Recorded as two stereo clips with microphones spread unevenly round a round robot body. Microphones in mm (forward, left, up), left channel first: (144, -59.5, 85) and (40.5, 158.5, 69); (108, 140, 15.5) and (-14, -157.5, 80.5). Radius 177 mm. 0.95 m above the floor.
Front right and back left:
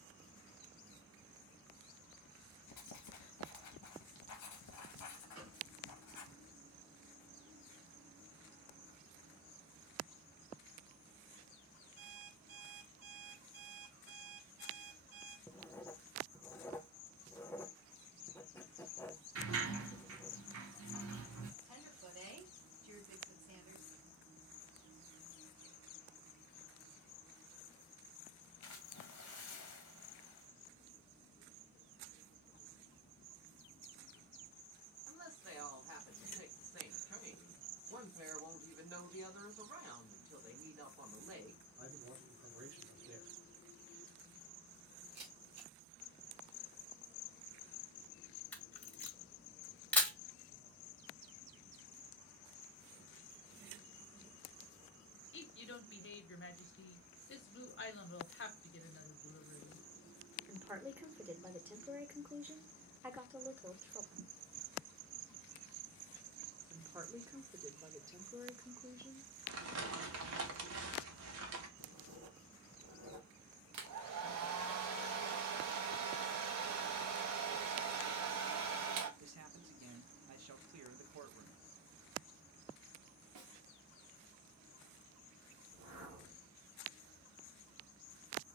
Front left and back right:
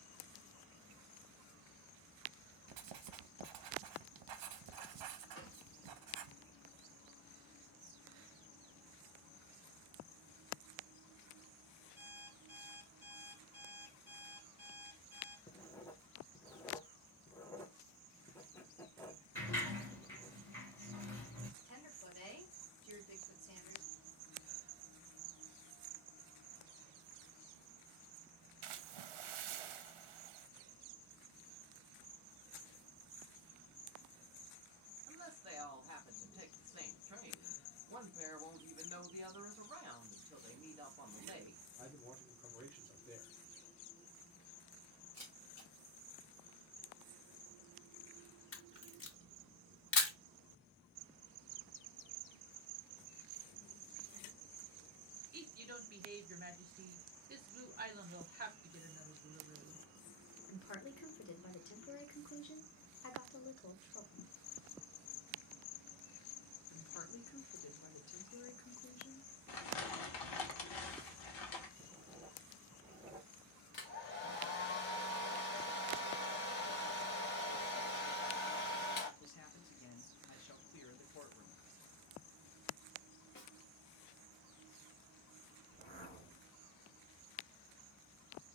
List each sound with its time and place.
2.7 s writing: 90° right, 0.6 m
5.3 s a gunshot: 145° left, 3 m
12.0 s an alarm clock: 160° left, 2.5 m
15.5 s writing: 15° left, 0.6 m
19.4 s a sliding door: 150° left, 1.9 m
21.6 s a woman speaking: 140° left, 2.5 m
28.6 s a splash: 105° right, 0.5 m
35.1 s a woman speaking: 170° left, 2.0 m
41.8 s a man speaking: 160° left, 2 m
45.1 s a camera shutter: 150° left, 2 m
48.5 s a camera shutter: 15° left, 1.1 m
55.3 s a woman speaking: 45° right, 1.1 m
60.5 s a woman speaking: 35° left, 1.3 m
64.1 s a thud: 130° left, 0.7 m
66.7 s a woman speaking: 40° left, 1.2 m
69.5 s crumpling: 105° left, 0.8 m
71.8 s writing: 170° left, 2.5 m
73.7 s a hair dryer: 130° left, 0.7 m
79.2 s a man speaking: 115° left, 0.6 m
83.3 s a snare drum: 130° left, 1.3 m
85.7 s a whoosh: 140° left, 3 m